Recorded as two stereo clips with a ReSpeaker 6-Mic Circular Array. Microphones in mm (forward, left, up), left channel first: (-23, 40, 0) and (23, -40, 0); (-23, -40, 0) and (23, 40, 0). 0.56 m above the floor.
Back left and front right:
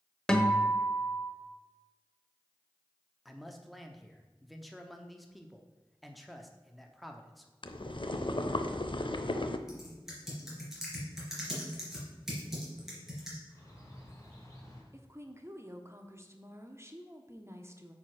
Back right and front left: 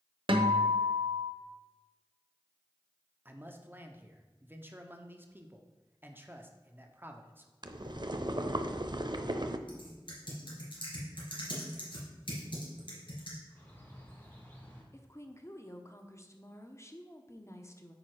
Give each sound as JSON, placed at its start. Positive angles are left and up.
{"t": 0.3, "sound": "a guitar", "azimuth_deg": 40, "distance_m": 1.0}
{"t": 3.2, "sound": "a man speaking", "azimuth_deg": 30, "distance_m": 0.8}
{"t": 7.6, "sound": "boiling", "azimuth_deg": 95, "distance_m": 0.6}
{"t": 9.7, "sound": "typing on a keyboard", "azimuth_deg": -145, "distance_m": 3.0}
{"t": 13.5, "sound": "a bird", "azimuth_deg": 170, "distance_m": 3.0}
{"t": 14.9, "sound": "a woman speaking", "azimuth_deg": -95, "distance_m": 0.9}